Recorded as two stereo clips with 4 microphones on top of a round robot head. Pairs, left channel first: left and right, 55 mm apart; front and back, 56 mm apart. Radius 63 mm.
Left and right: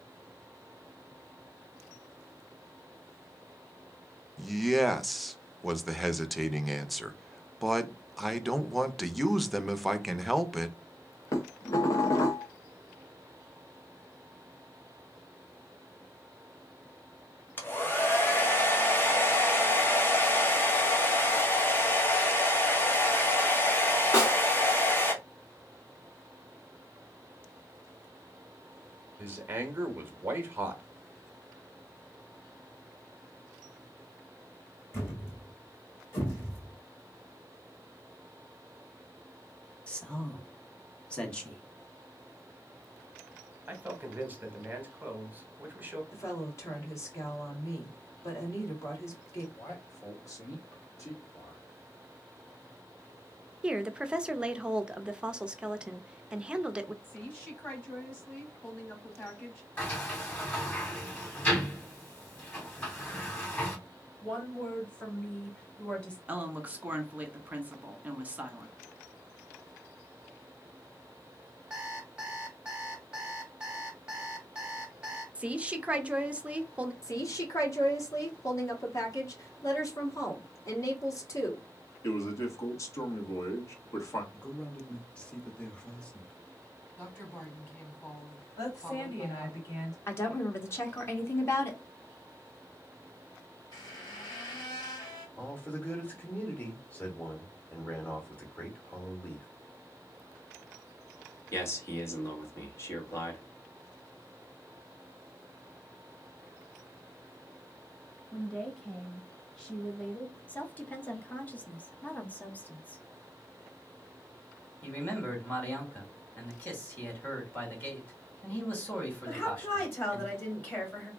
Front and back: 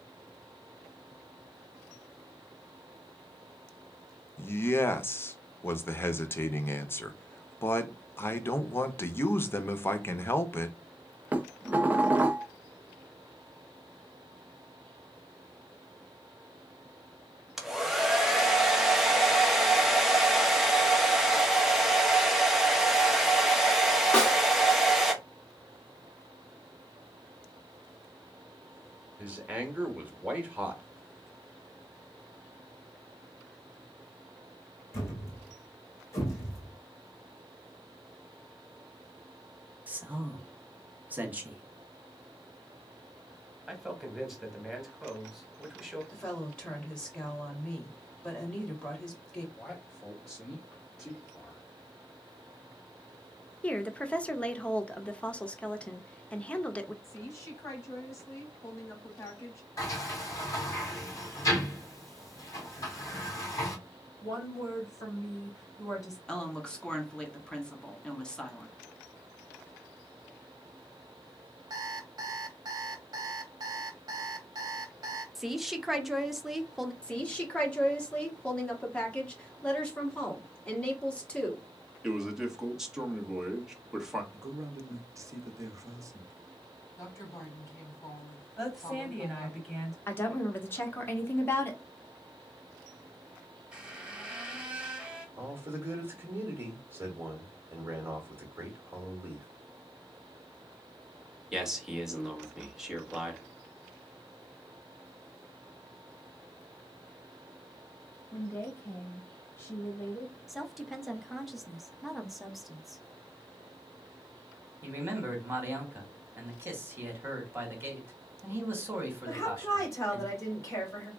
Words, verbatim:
Yes, was the hesitating answer, but I don't want to use them if I can help it. His anger was white hot. So, said she. I felt convinced that the man's clothes, which would show... The fellow turned his scowl on me, but Anita brought his gay white folks in tea part. Here, the professor laid hold of the fossil skeleton and handled it with... See, she cried joyously, holding up the package. One word from me, you are just... Ellen looked scornfully at the principal and was silent. See, she cried joyously, hold, see, she cried joyously, holding up a package. Letters from home, and Naples too. It was a difficult, stormy voyage, but fun. Go round with me to see that they were fastened. Doctor Barton came forward. Both Sandy and I began. I don't remember the check or anything about it. All for the good of the community, said one, and ran off with a great hollow leaf. Yes, he is in love with me, she replied. When day came, she related, self depends on consciousness, not on substance. He remembered Marianka and the kiss he had heard by the gate, and he was sorry for but the how could I tell that I didn't care for her?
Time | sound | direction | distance
4.4 | a man speaking | straight ahead | 0.6 m
11.3 | dishes clattering | 115° left | 0.6 m
17.6 | a hair dryer | 100° left | 1.0 m
24.1 | a snare drum | 70° left | 1.8 m
29.2 | a man speaking | 130° right | 0.9 m
34.9 | a thud | 40° left | 1.9 m
39.9 | a man speaking | 145° left | 1.1 m
43.7 | a man speaking | 105° right | 1.2 m
46.1 | a woman speaking | 70° left | 2.0 m
49.5 | a man speaking | 75° left | 1.5 m
53.6 | a woman speaking | 40° right | 0.5 m
57.0 | a woman speaking | 35° left | 2.5 m
59.8 | a sliding door | 35° left | 2 m
64.2 | a woman speaking | 25° left | 2.5 m
66.3 | a woman speaking | 65° right | 1.1 m
71.7 | an alarm clock | 170° right | 0.8 m
75.3 | a woman speaking | 100° right | 0.6 m
77.0 | a woman speaking | 70° left | 1.5 m
82.0 | a man speaking | 100° left | 1.0 m
84.3 | a man speaking | 160° left | 0.9 m
87.0 | a woman speaking | 35° left | 2 m
88.6 | a woman speaking | 85° left | 1.7 m
90.1 | a woman speaking | 50° left | 1.3 m
93.7 | a squeak | 105° left | 1.3 m
95.4 | a man speaking | 145° left | 1.4 m
101.5 | a man speaking | 100° left | 1.4 m
108.3 | a woman speaking | 15° left | 1.1 m
110.5 | a woman speaking | 95° left | 0.9 m
114.8 | a man speaking | 140° left | 1.6 m
119.3 | a woman speaking | 40° left | 2 m